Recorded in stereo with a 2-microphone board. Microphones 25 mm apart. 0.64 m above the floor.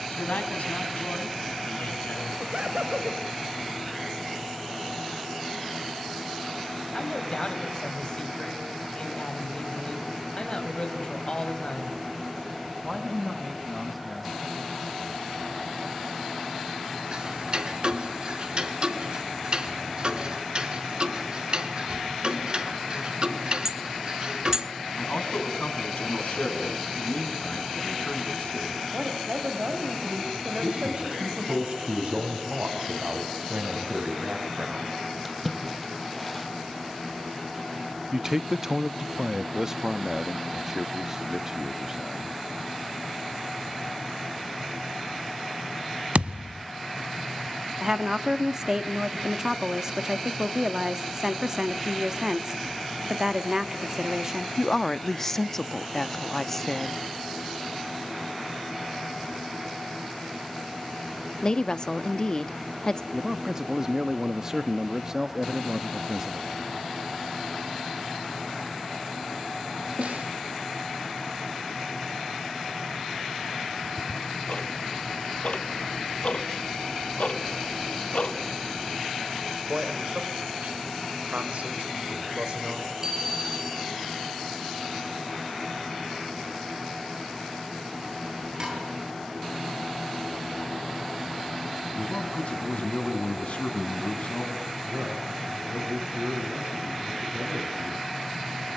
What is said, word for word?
Tonight is not glory. I have no doubt it was some secret between Adam and Eve. I met with Rachel all the time. Why did he not make the honest answer? I also accompanied General Chariot in the meantime to return to Spirit. What a clever guy he is to learn French. He provoked to his own thoughts about planetary background. You take the tone of defiant thus far, madam, and I cheerfully submit to your design. I have an offer of an estate north of the metropolis, which I think will realize cent per cent a few years hence. But that is an after consideration. You are at least sensible, Ethel, I said. Lady Russell, indeed, had... The above principle is merely one of a certain number of self-evident logical principles. Boy undertook the commission, promising to engage Rossellone. The above principle is merely one of a certain number of self, well, what if there actually was a better idea?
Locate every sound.
0.1 s a man speaking: 80° left, 6 m
2.4 s laughter: 45° right (ahead or behind), 3.5 m
6.9 s a man speaking: 30° left (ahead or behind), 5 m
12.8 s a man speaking: centre (ahead or behind), 3.5 m
17.1 s ticking: 35° right (ahead or behind), 3 m
23.6 s hammering: 20° right (ahead or behind), 1.3 m
25.0 s a man speaking: 65° left (ahead or behind), 6 m
28.9 s a woman speaking: 55° right (ahead or behind), 4 m
30.6 s a man speaking: 45° right (ahead or behind), 4 m
35.2 s a splash: centre (ahead or behind), 5 m
38.1 s a man speaking: 15° right (ahead or behind), 0.6 m
39.5 s a man speaking: 15° right (ahead or behind), 0.5 m
46.1 s a thud: 60° right (ahead or behind), 1.1 m
47.8 s a woman speaking: 25° right (ahead or behind), 1.4 m
54.6 s a woman speaking: 15° left (ahead or behind), 0.6 m
61.4 s a woman speaking: 35° left (ahead or behind), 0.7 m
63.1 s a man speaking: 20° right (ahead or behind), 0.8 m
70.0 s a snare drum: 60° right (ahead or behind), 8 m
73.8 s ticking: 55° left (ahead or behind), 1.5 m
79.7 s a man speaking: 60° right (ahead or behind), 3.5 m
83.0 s a bicycle bell: 25° right (ahead or behind), 5.5 m
88.6 s dishes clattering: 35° right (ahead or behind), 9.5 m
91.9 s a man speaking: 50° left (ahead or behind), 5.5 m
94.7 s a man speaking: 75° right (ahead or behind), 8.5 m